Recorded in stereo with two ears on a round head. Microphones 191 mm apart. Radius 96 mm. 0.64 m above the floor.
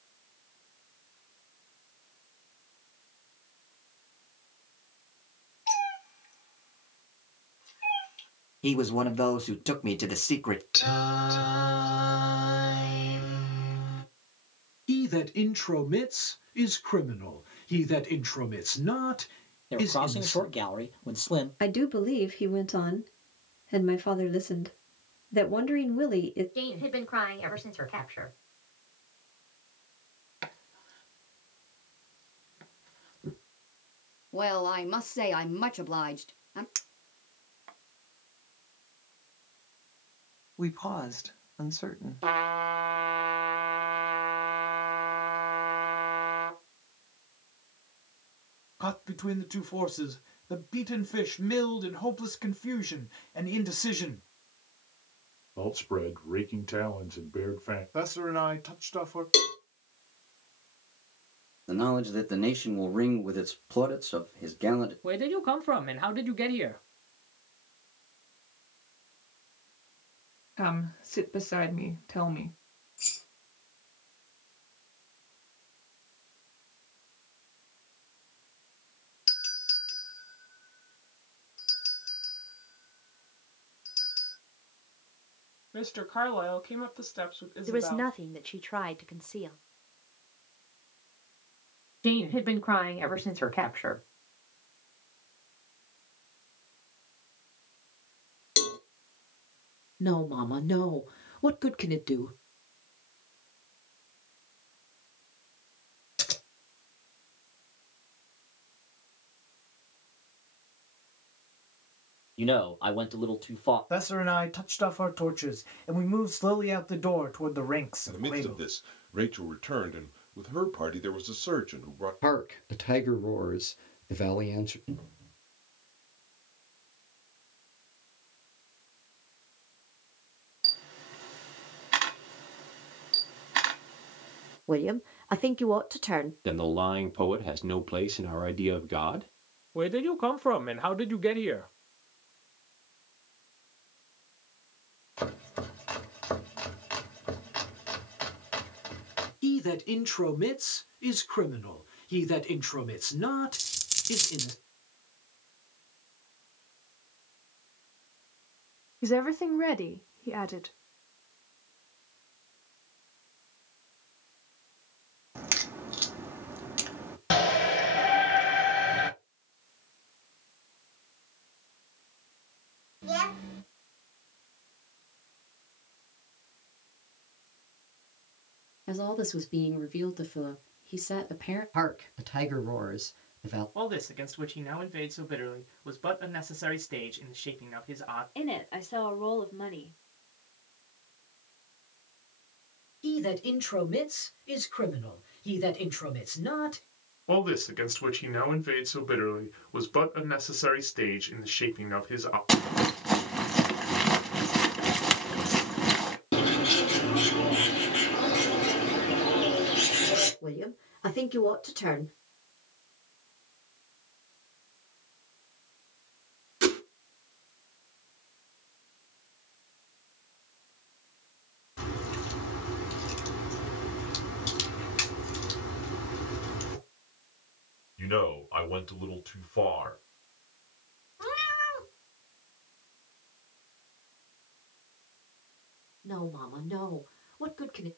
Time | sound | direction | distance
5.7 | a cat meowing | 40° left (ahead or behind) | 1.4 m
8.6 | a man speaking | 30° left (ahead or behind) | 1.0 m
10.7 | singing | 80° left | 2.5 m
14.9 | a man speaking | 50° left (ahead or behind) | 1.3 m
19.7 | a man speaking | 25° left (ahead or behind) | 0.7 m
21.6 | a woman speaking | 40° left (ahead or behind) | 1.0 m
26.6 | a woman speaking | 70° left (ahead or behind) | 2.5 m
30.4 | chopping | 50° right (ahead or behind) | 1.3 m
34.3 | a woman speaking | 40° left (ahead or behind) | 0.7 m
36.8 | a clink | 65° right (ahead or behind) | 0.6 m
40.6 | a woman speaking | 10° left (ahead or behind) | 0.9 m
42.2 | a trumpet | 25° right (ahead or behind) | 0.7 m
48.8 | a man speaking | 15° left (ahead or behind) | 1.0 m
55.6 | a man speaking | 15° left (ahead or behind) | 1.4 m
57.9 | a man speaking | 15° right (ahead or behind) | 1.3 m
59.3 | a cowbell | 45° left (ahead or behind) | 1.4 m
61.7 | a man speaking | 15° right (ahead or behind) | 1.2 m
65.0 | a man speaking | 45° right (ahead or behind) | 0.9 m
70.6 | a woman speaking | 35° left (ahead or behind) | 1.1 m
73.0 | keys jangling | 70° left (ahead or behind) | 1.5 m
79.3 | a doorbell | 55° left (ahead or behind) | 2.5 m
85.7 | a woman speaking | 20° left (ahead or behind) | 1.2 m
87.7 | a woman speaking | 5° left (ahead or behind) | 0.6 m
92.0 | a woman speaking | 10° left (ahead or behind) | 1.2 m
98.6 | a cowbell | 55° left (ahead or behind) | 0.8 m
100.0 | a woman speaking | 45° left (ahead or behind) | 0.7 m
106.2 | scissors | 50° left (ahead or behind) | 0.9 m
112.4 | a man speaking | 25° left (ahead or behind) | 1.4 m
113.9 | a man speaking | 10° left (ahead or behind) | 1.0 m
118.1 | a man speaking | 25° right (ahead or behind) | 0.8 m
122.2 | a man speaking | 40° left (ahead or behind) | 0.8 m
124.9 | a cupboard door | 25° right (ahead or behind) | 1.2 m
130.6 | a camera shutter | 60° right (ahead or behind) | 0.8 m
134.7 | a woman speaking | 10° right (ahead or behind) | 0.5 m
136.4 | a man speaking | 25° right (ahead or behind) | 0.6 m
139.8 | a man speaking | centre (ahead or behind) | 0.6 m
145.2 | chopping | 10° left (ahead or behind) | 1.1 m
149.4 | a man speaking | 60° left (ahead or behind) | 1.2 m
153.5 | a dropped coin | centre (ahead or behind) | 0.5 m
159.0 | a woman speaking | 10° left (ahead or behind) | 0.5 m
165.3 | a crack | 10° right (ahead or behind) | 0.6 m
167.3 | a shout | 55° left (ahead or behind) | 1.9 m
173.0 | a child speaking | 50° right (ahead or behind) | 1.8 m
178.9 | a woman speaking | 35° left (ahead or behind) | 1.1 m
181.7 | a man speaking | 60° right (ahead or behind) | 1.8 m
183.8 | a man speaking | 60° right (ahead or behind) | 1.2 m
188.3 | a woman speaking | 30° left (ahead or behind) | 1.4 m
193.0 | a man speaking | 50° left (ahead or behind) | 1.7 m
197.3 | a man speaking | 60° left (ahead or behind) | 1.6 m
202.5 | a rattle | centre (ahead or behind) | 0.8 m
206.3 | a bird | 25° left (ahead or behind) | 1.6 m
210.4 | a woman speaking | 50° left (ahead or behind) | 1.8 m
216.6 | a whoosh | 75° right (ahead or behind) | 0.8 m
221.8 | a crack | 80° left | 2 m
228.0 | a man speaking | 60° left (ahead or behind) | 2.5 m
231.2 | a cat meowing | 80° left | 2 m
236.0 | a woman speaking | 65° left (ahead or behind) | 1.9 m